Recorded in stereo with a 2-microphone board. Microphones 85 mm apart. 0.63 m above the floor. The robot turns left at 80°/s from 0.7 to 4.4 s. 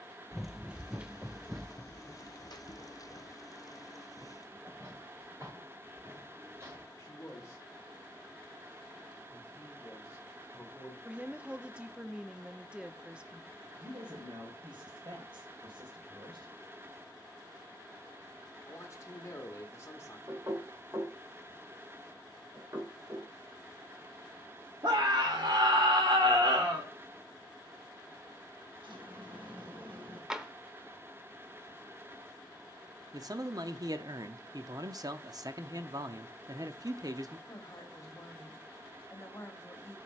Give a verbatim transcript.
For him it held a deeper meaning than it did for his companion. He doesn't know, he suspects, persisted Horst. Watch too narrowly for some sign. Ah! With some of the money he had earned, he bought himself a second-hand volume that had a few pages. Her heart was worming, and the worms were eating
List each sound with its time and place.
0.3 s running footsteps: 5° left (ahead or behind), 0.6 m; by 6.9 s 30° right (ahead or behind), 3.5 m
7.0 s a man speaking: 30° left (ahead or behind), 2.5 m
11.1 s a woman speaking: 15° right (ahead or behind), 0.6 m
13.6 s a woman speaking: 75° right (ahead or behind), 3 m
18.7 s a man speaking: 30° left (ahead or behind), 1.0 m
20.3 s knocking: 35° right (ahead or behind), 2 m
24.8 s a scream: 65° right (ahead or behind), 1.7 m
28.8 s a sliding door: 70° right (ahead or behind), 4.5 m
30.3 s tapping: 10° right (ahead or behind), 0.8 m
33.1 s a man speaking: 50° right (ahead or behind), 0.7 m
37.5 s a woman speaking: 35° left (ahead or behind), 2.5 m